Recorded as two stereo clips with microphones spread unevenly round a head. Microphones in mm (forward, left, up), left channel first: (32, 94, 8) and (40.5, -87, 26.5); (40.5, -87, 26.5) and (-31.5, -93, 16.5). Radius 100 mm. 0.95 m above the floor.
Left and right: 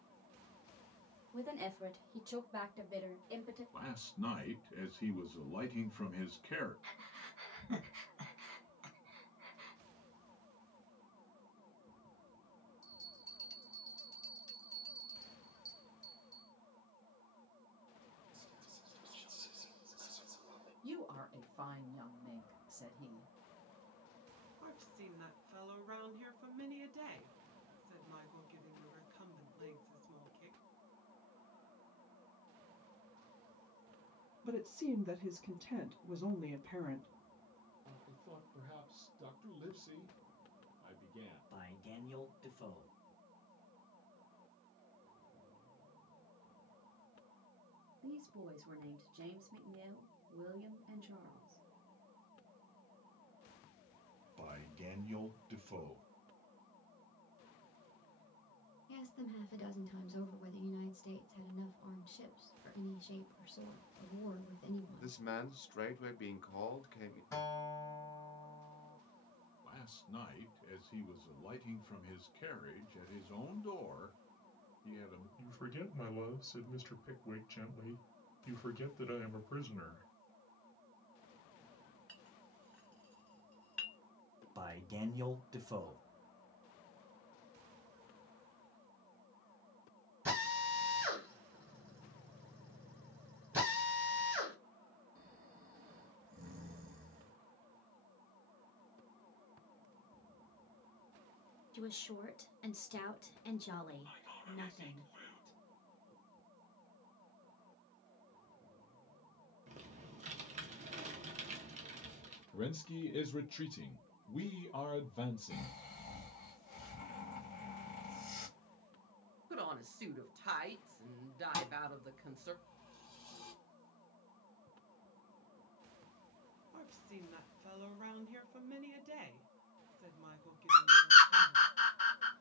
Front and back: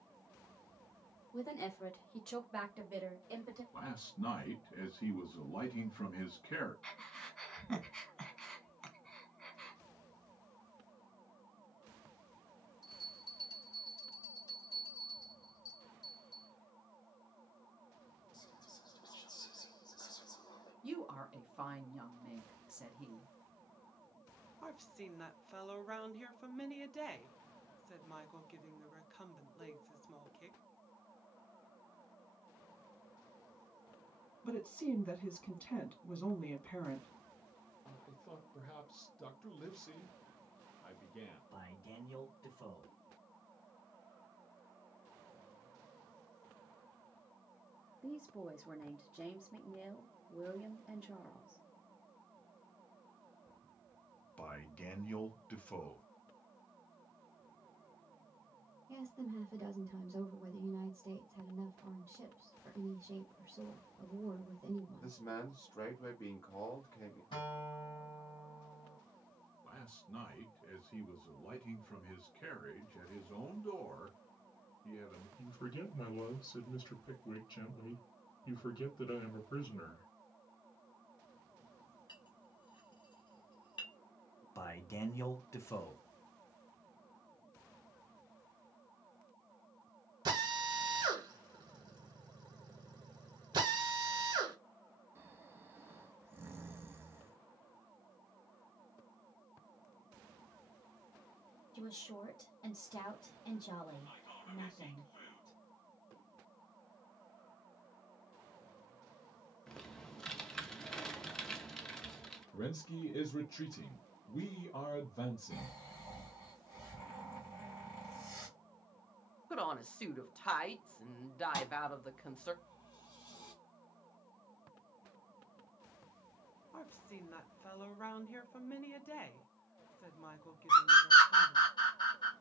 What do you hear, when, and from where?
1.3 s a woman speaking: 5° right, 1.0 m; by 3.6 s 165° right, 1.2 m
3.7 s a man speaking: 20° left, 1.5 m
6.8 s breathing: 80° right, 1.4 m
12.8 s a bell: 35° left, 1.2 m
18.3 s whispering: 25° right, 0.6 m
20.8 s a woman speaking: 135° right, 0.8 m
24.6 s a woman speaking: 85° right, 0.7 m
29.6 s a cowbell: 130° left, 0.8 m
34.4 s a woman speaking: 70° right, 1.3 m
37.9 s a man speaking: 80° right, 0.6 m
41.5 s a man speaking: 80° left, 1.3 m
48.0 s a woman speaking: 85° right, 0.7 m
54.4 s a man speaking: 60° right, 0.7 m
58.9 s a woman speaking: 115° left, 0.8 m
65.0 s a man speaking: 75° left, 0.6 m
67.3 s a guitar: 20° left, 1.3 m
69.6 s a man speaking: 80° left, 0.6 m
75.4 s a man speaking: 25° left, 1.3 m
82.1 s a clink: 10° left, 1.1 m
84.5 s a man speaking: 25° right, 0.6 m
90.2 s a drill: 165° right, 1.1 m
95.2 s snoring: 115° right, 0.6 m
101.7 s a woman speaking: 65° left, 0.9 m
104.0 s whispering: 15° left, 1.5 m
109.7 s typing on a keyboard: 65° right, 0.5 m
112.5 s a man speaking: 45° left, 0.7 m
115.5 s snoring: 90° left, 1.2 m
119.5 s a woman speaking: 75° right, 0.6 m
121.5 s a thud: 20° left, 1.5 m
126.7 s a woman speaking: 55° right, 0.6 m
130.7 s a scream: 45° left, 0.9 m